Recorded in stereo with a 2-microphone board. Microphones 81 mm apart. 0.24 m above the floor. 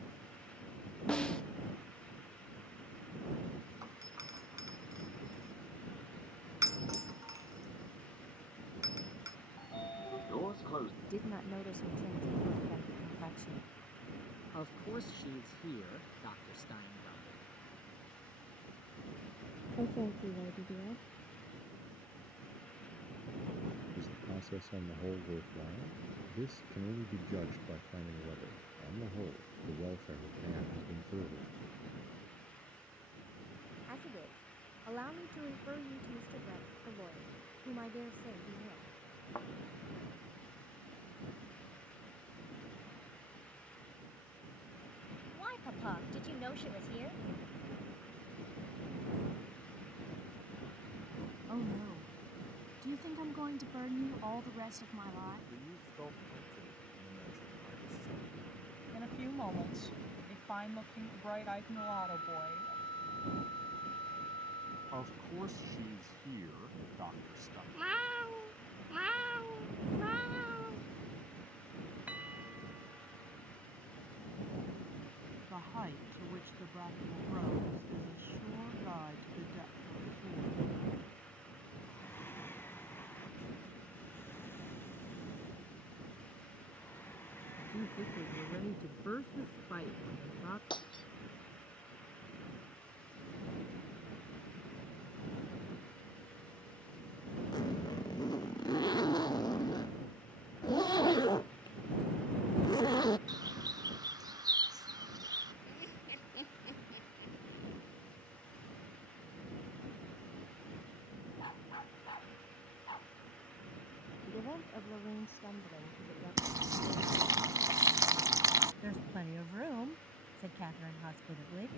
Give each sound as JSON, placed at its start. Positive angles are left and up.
{"t": 1.1, "sound": "a snare drum", "side_deg": 10}
{"t": 3.8, "sound": "a doorbell", "side_deg": -40}
{"t": 9.6, "sound": "a sliding door", "side_deg": 65}
{"t": 11.0, "sound": "a woman speaking", "side_deg": 15}
{"t": 14.5, "sound": "a man speaking", "side_deg": 65}
{"t": 19.8, "sound": "a woman speaking", "side_deg": 30}
{"t": 23.9, "sound": "a man speaking", "side_deg": -45}
{"t": 33.9, "sound": "a woman speaking", "side_deg": -20}
{"t": 39.4, "sound": "a thud", "side_deg": 40}
{"t": 45.3, "sound": "a woman speaking", "side_deg": 10}
{"t": 51.5, "sound": "a woman speaking", "side_deg": -50}
{"t": 55.5, "sound": "a man speaking", "side_deg": -5}
{"t": 58.9, "sound": "a woman speaking", "side_deg": 5}
{"t": 61.8, "sound": "a flute", "side_deg": 80}
{"t": 64.9, "sound": "a man speaking", "side_deg": -50}
{"t": 67.7, "sound": "a cat meowing", "side_deg": -15}
{"t": 72.1, "sound": "a bell", "side_deg": -20}
{"t": 75.5, "sound": "a woman speaking", "side_deg": -30}
{"t": 81.8, "sound": "breathing", "side_deg": 25}
{"t": 87.6, "sound": "a woman speaking", "side_deg": 20}
{"t": 90.7, "sound": "breaking glass", "side_deg": 80}
{"t": 97.5, "sound": "a zipper", "side_deg": 60}
{"t": 103.3, "sound": "a bird", "side_deg": -50}
{"t": 105.7, "sound": "laughter", "side_deg": 35}
{"t": 111.4, "sound": "a dog barking", "side_deg": 70}
{"t": 114.2, "sound": "a woman speaking", "side_deg": 25}
{"t": 116.4, "sound": "frying", "side_deg": -45}
{"t": 118.8, "sound": "a woman speaking", "side_deg": -30}